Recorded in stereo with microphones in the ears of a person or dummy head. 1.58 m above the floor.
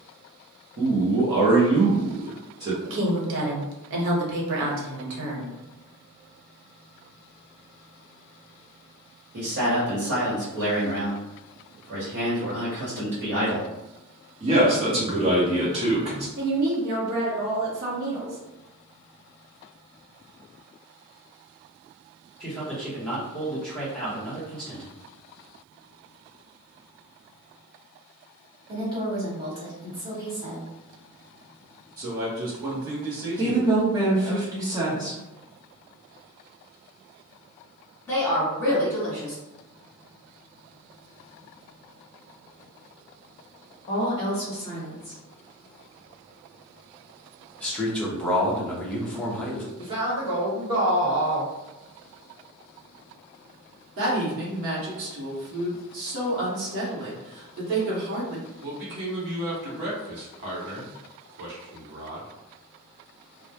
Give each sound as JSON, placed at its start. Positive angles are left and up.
{"t": 0.8, "sound": "a man speaking", "side_deg": -20, "distance_m": 0.6}
{"t": 2.8, "sound": "a woman speaking", "side_deg": -70, "distance_m": 0.9}
{"t": 9.3, "sound": "a man speaking", "side_deg": -50, "distance_m": 1.1}
{"t": 14.4, "sound": "a man speaking", "side_deg": -35, "distance_m": 1.0}
{"t": 16.4, "sound": "a woman speaking", "side_deg": -50, "distance_m": 0.7}
{"t": 22.4, "sound": "a man speaking", "side_deg": 10, "distance_m": 0.9}
{"t": 28.7, "sound": "a woman speaking", "side_deg": -25, "distance_m": 1.3}
{"t": 32.0, "sound": "a man speaking", "side_deg": -15, "distance_m": 0.6}
{"t": 33.4, "sound": "a woman speaking", "side_deg": -20, "distance_m": 0.9}
{"t": 38.1, "sound": "a woman speaking", "side_deg": 15, "distance_m": 1.3}
{"t": 43.9, "sound": "a woman speaking", "side_deg": 35, "distance_m": 0.7}
{"t": 47.6, "sound": "a man speaking", "side_deg": 10, "distance_m": 0.6}
{"t": 49.8, "sound": "a man speaking", "side_deg": -30, "distance_m": 1.4}
{"t": 54.0, "sound": "a woman speaking", "side_deg": -60, "distance_m": 0.9}
{"t": 58.6, "sound": "a man speaking", "side_deg": -60, "distance_m": 0.9}